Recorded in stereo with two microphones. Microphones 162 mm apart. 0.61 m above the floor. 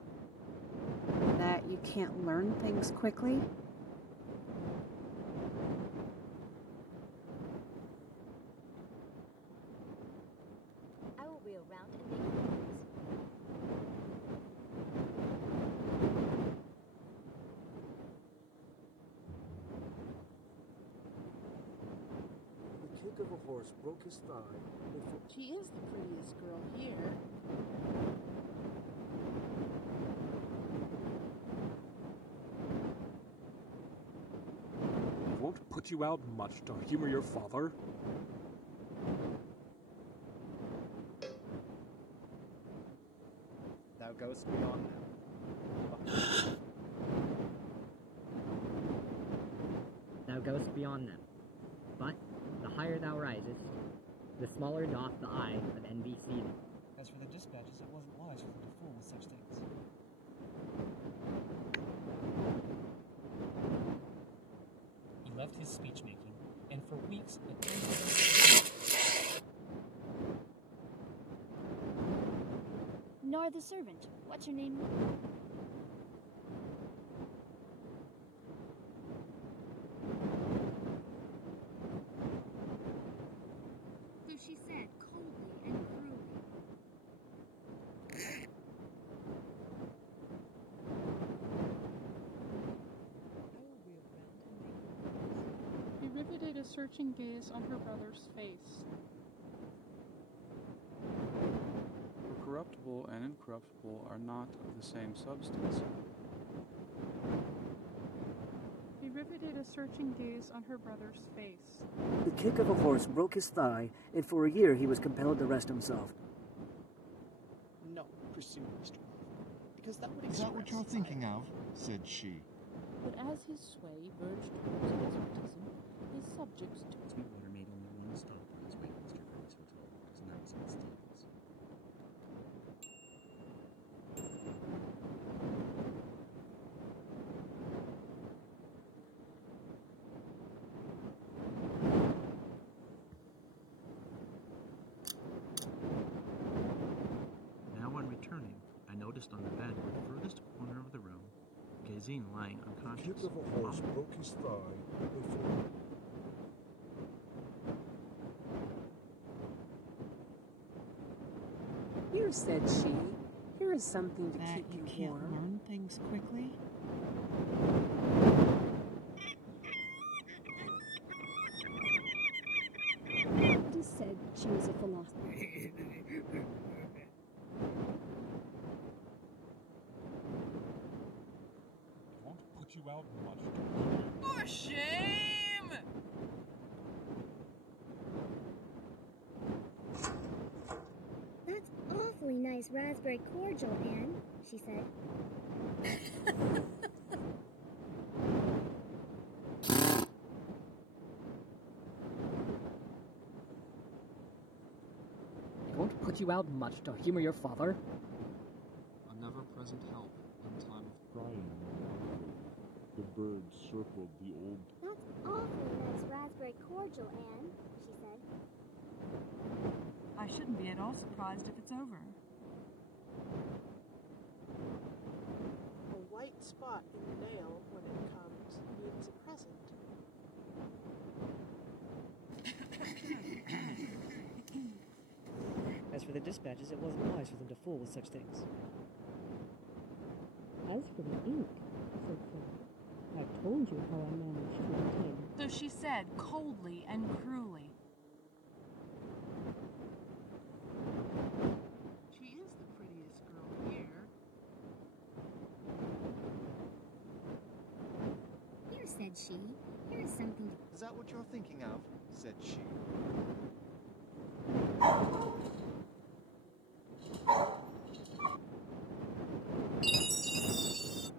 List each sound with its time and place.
1.4 s a woman speaking: 20° left (ahead or behind)
11.2 s a woman speaking: 10° left (ahead or behind)
19.3 s a thud: 15° right (ahead or behind)
22.8 s a man speaking: 30° right (ahead or behind)
25.3 s a woman speaking: 30° left (ahead or behind)
35.3 s a man speaking: 20° left (ahead or behind)
41.2 s a cowbell: centre (ahead or behind)
44.0 s a man speaking: 15° left (ahead or behind)
46.1 s a gasp: 35° right (ahead or behind)
50.3 s a man speaking: 10° right (ahead or behind)
57.0 s a man speaking: 40° left (ahead or behind)
61.7 s tapping: 75° left (ahead or behind)
65.2 s a man speaking: 40° right (ahead or behind)
67.6 s chopping: 60° right (ahead or behind)
73.2 s a woman speaking: 40° right (ahead or behind)
84.3 s a woman speaking: 65° right (ahead or behind)
88.1 s a zipper: 65° left (ahead or behind)
93.5 s a woman speaking: 65° left (ahead or behind)
96.0 s a woman speaking: 30° right (ahead or behind)
102.3 s a man speaking: centre (ahead or behind)
109.0 s a woman speaking: 15° right (ahead or behind)
112.2 s a man speaking: 15° left (ahead or behind)
117.8 s a man speaking: 40° right (ahead or behind)
120.3 s a man speaking: 50° right (ahead or behind)
123.0 s a woman speaking: 30° right (ahead or behind)
127.1 s a man speaking: 80° left
132.8 s a bicycle bell: 35° right (ahead or behind)
143.1 s a camera shutter: 25° right (ahead or behind)
147.7 s a man speaking: 5° left (ahead or behind)
152.8 s a man speaking: 45° left (ahead or behind)
162.1 s a woman speaking: 20° right (ahead or behind)
164.4 s a woman speaking: 45° right (ahead or behind)
169.2 s a bird: 50° right (ahead or behind)
173.7 s a woman speaking: 45° right (ahead or behind)
175.2 s laughter: 80° left
182.1 s a man speaking: 40° right (ahead or behind)
184.2 s a shout: centre (ahead or behind)
189.9 s a cupboard door: 20° right (ahead or behind)
191.5 s a woman speaking: 45° left (ahead or behind)
195.8 s a giggle: 65° right (ahead or behind)
199.6 s a drill: 30° left (ahead or behind)
205.7 s a man speaking: 20° left (ahead or behind)
209.1 s a man speaking: 25° right (ahead or behind)
211.1 s a man speaking: 45° right (ahead or behind)
214.8 s a woman speaking: 35° right (ahead or behind)
220.2 s a woman speaking: 10° left (ahead or behind)
225.9 s a woman speaking: 25° left (ahead or behind)
232.3 s throat clearing: 80° right
235.9 s a man speaking: centre (ahead or behind)
240.7 s a woman speaking: 35° right (ahead or behind)
245.4 s a woman speaking: centre (ahead or behind)
252.1 s a woman speaking: 5° left (ahead or behind)
258.7 s a woman speaking: 75° right (ahead or behind)
260.7 s a man speaking: centre (ahead or behind)
264.8 s a dog barking: 35° right (ahead or behind)
269.8 s a chime: centre (ahead or behind)